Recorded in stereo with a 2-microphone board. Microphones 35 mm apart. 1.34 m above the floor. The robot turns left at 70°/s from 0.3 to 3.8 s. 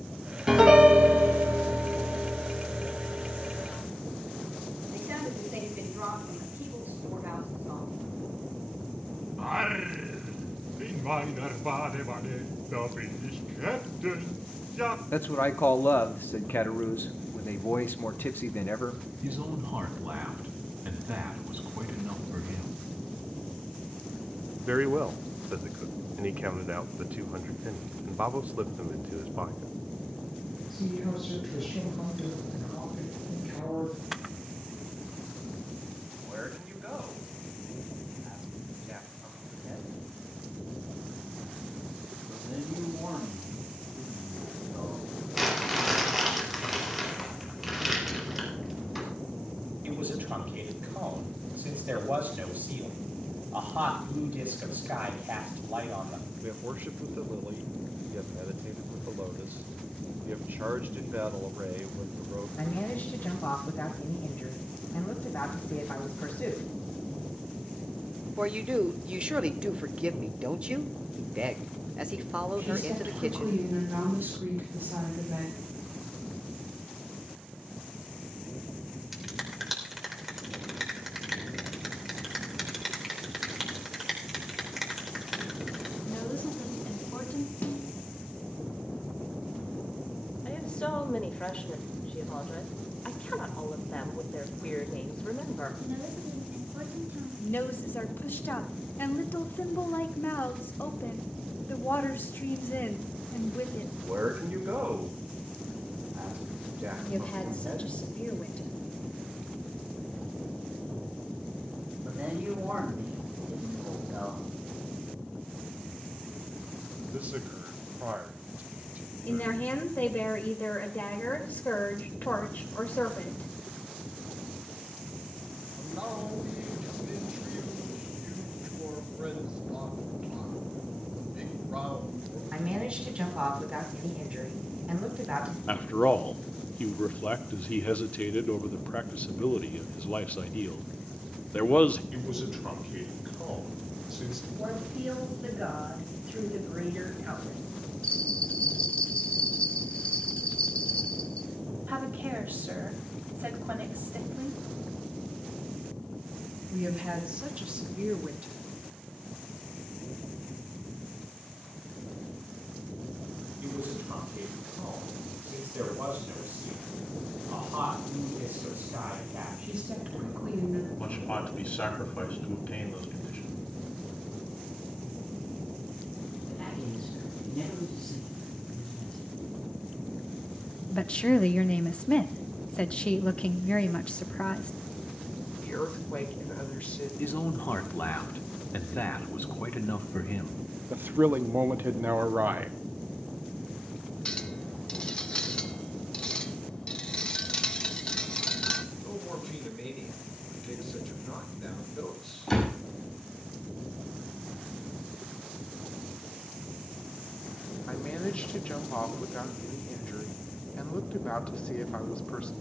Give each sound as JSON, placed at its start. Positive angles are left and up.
{"t": 0.5, "sound": "a piano", "azimuth_deg": -10, "distance_m": 2.0}
{"t": 4.9, "sound": "a woman speaking", "side_deg": -75, "distance_m": 9.5}
{"t": 9.4, "sound": "singing", "side_deg": -15, "distance_m": 0.8}
{"t": 15.1, "sound": "a man speaking", "side_deg": 75, "distance_m": 0.8}
{"t": 19.2, "sound": "a man speaking", "side_deg": -60, "distance_m": 2.5}
{"t": 24.7, "sound": "a man speaking", "side_deg": -45, "distance_m": 0.6}
{"t": 30.7, "sound": "a woman speaking", "side_deg": 0, "distance_m": 4.5}
{"t": 34.1, "sound": "a camera shutter", "side_deg": -5, "distance_m": 0.5}
{"t": 36.2, "sound": "a man speaking", "side_deg": -20, "distance_m": 3.0}
{"t": 42.3, "sound": "a man speaking", "side_deg": -35, "distance_m": 9.5}
{"t": 45.3, "sound": "crumpling", "side_deg": -5, "distance_m": 5.0}
{"t": 49.8, "sound": "a man speaking", "side_deg": -55, "distance_m": 7.0}
{"t": 56.4, "sound": "a man speaking", "side_deg": -65, "distance_m": 1.2}
{"t": 62.6, "sound": "a man speaking", "side_deg": 65, "distance_m": 3.5}
{"t": 68.4, "sound": "a man speaking", "side_deg": -35, "distance_m": 0.8}
{"t": 72.6, "sound": "a woman speaking", "side_deg": -85, "distance_m": 9.5}
{"t": 79.1, "sound": "a finger snap", "side_deg": -5, "distance_m": 3.0}
{"t": 86.0, "sound": "a woman speaking", "side_deg": 60, "distance_m": 3.5}
{"t": 87.6, "sound": "a snare drum", "side_deg": 65, "distance_m": 1.5}
{"t": 90.5, "sound": "a woman speaking", "side_deg": 35, "distance_m": 1.9}
{"t": 95.8, "sound": "a woman speaking", "side_deg": -65, "distance_m": 8.5}
{"t": 97.4, "sound": "a woman speaking", "side_deg": 85, "distance_m": 1.3}
{"t": 104.0, "sound": "a man speaking", "side_deg": -90, "distance_m": 1.9}
{"t": 107.0, "sound": "a woman speaking", "side_deg": 40, "distance_m": 4.5}
{"t": 112.0, "sound": "a man speaking", "side_deg": -50, "distance_m": 6.0}
{"t": 117.1, "sound": "a man speaking", "side_deg": -50, "distance_m": 1.7}
{"t": 119.3, "sound": "a woman speaking", "side_deg": 60, "distance_m": 2.0}
{"t": 125.8, "sound": "a man speaking", "side_deg": -25, "distance_m": 4.5}
{"t": 132.5, "sound": "a man speaking", "side_deg": -35, "distance_m": 4.0}
{"t": 135.7, "sound": "a man speaking", "side_deg": 45, "distance_m": 0.8}
{"t": 142.1, "sound": "a man speaking", "side_deg": -10, "distance_m": 5.5}
{"t": 144.6, "sound": "a woman speaking", "side_deg": -30, "distance_m": 8.5}
{"t": 148.0, "sound": "a bell", "side_deg": 40, "distance_m": 0.9}
{"t": 151.9, "sound": "a woman speaking", "side_deg": -70, "distance_m": 3.0}
{"t": 156.7, "sound": "a woman speaking", "side_deg": -40, "distance_m": 4.0}
{"t": 163.6, "sound": "a man speaking", "side_deg": -80, "distance_m": 5.0}
{"t": 169.6, "sound": "a woman speaking", "side_deg": -35, "distance_m": 4.5}
{"t": 171.0, "sound": "a man speaking", "side_deg": 45, "distance_m": 3.5}
{"t": 176.5, "sound": "a man speaking", "side_deg": 20, "distance_m": 6.5}
{"t": 180.9, "sound": "a woman speaking", "side_deg": 35, "distance_m": 0.8}
{"t": 185.6, "sound": "a woman speaking", "side_deg": 50, "distance_m": 1.9}
{"t": 187.2, "sound": "a man speaking", "side_deg": 75, "distance_m": 1.1}
{"t": 190.9, "sound": "a man speaking", "side_deg": -75, "distance_m": 0.7}
{"t": 194.2, "sound": "a clink", "side_deg": 30, "distance_m": 0.7}
{"t": 199.0, "sound": "a man speaking", "side_deg": 5, "distance_m": 5.0}
{"t": 202.5, "sound": "a door slam", "side_deg": 10, "distance_m": 5.5}
{"t": 207.9, "sound": "a man speaking", "side_deg": 35, "distance_m": 1.1}